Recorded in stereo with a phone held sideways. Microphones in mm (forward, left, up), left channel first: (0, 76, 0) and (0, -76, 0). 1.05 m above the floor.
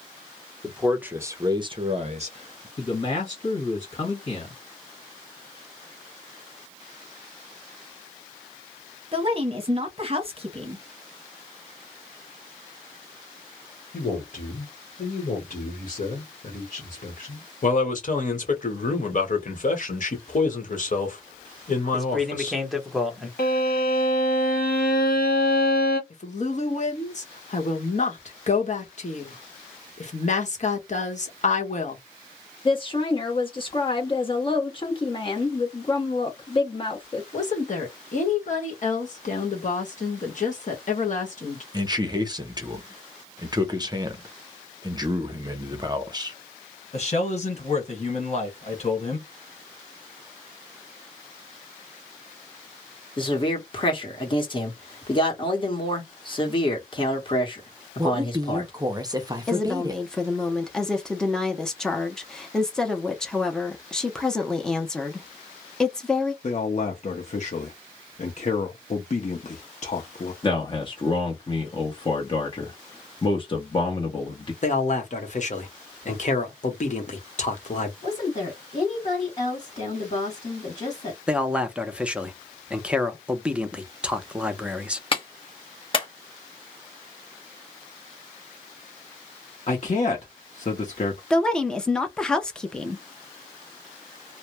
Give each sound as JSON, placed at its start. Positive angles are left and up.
{"t": 0.6, "sound": "a man speaking", "side_deg": -5, "distance_m": 0.9}
{"t": 2.8, "sound": "a man speaking", "side_deg": 45, "distance_m": 1.4}
{"t": 9.1, "sound": "a woman speaking", "side_deg": -40, "distance_m": 0.9}
{"t": 13.9, "sound": "a man speaking", "side_deg": 55, "distance_m": 1.0}
{"t": 17.6, "sound": "a man speaking", "side_deg": 60, "distance_m": 1.0}
{"t": 21.9, "sound": "a man speaking", "side_deg": 0, "distance_m": 0.8}
{"t": 23.4, "sound": "a violin", "side_deg": 80, "distance_m": 1.1}
{"t": 26.1, "sound": "a woman speaking", "side_deg": 50, "distance_m": 1.0}
{"t": 32.6, "sound": "a woman speaking", "side_deg": 35, "distance_m": 0.8}
{"t": 37.3, "sound": "a woman speaking", "side_deg": 55, "distance_m": 1.0}
{"t": 41.7, "sound": "a man speaking", "side_deg": -25, "distance_m": 0.7}
{"t": 46.9, "sound": "a man speaking", "side_deg": 45, "distance_m": 1.3}
{"t": 53.2, "sound": "a man speaking", "side_deg": 30, "distance_m": 1.0}
{"t": 58.0, "sound": "a woman speaking", "side_deg": -25, "distance_m": 0.5}
{"t": 59.5, "sound": "a woman speaking", "side_deg": 5, "distance_m": 0.6}
{"t": 66.4, "sound": "a man speaking", "side_deg": 50, "distance_m": 0.6}
{"t": 70.4, "sound": "a man speaking", "side_deg": 35, "distance_m": 0.7}
{"t": 74.6, "sound": "a man speaking", "side_deg": 50, "distance_m": 0.9}
{"t": 78.0, "sound": "a woman speaking", "side_deg": 45, "distance_m": 1.3}
{"t": 81.3, "sound": "a man speaking", "side_deg": -10, "distance_m": 0.6}
{"t": 85.1, "sound": "a clap", "side_deg": 35, "distance_m": 0.9}
{"t": 89.7, "sound": "a man speaking", "side_deg": 50, "distance_m": 0.7}
{"t": 91.3, "sound": "a woman speaking", "side_deg": 5, "distance_m": 0.5}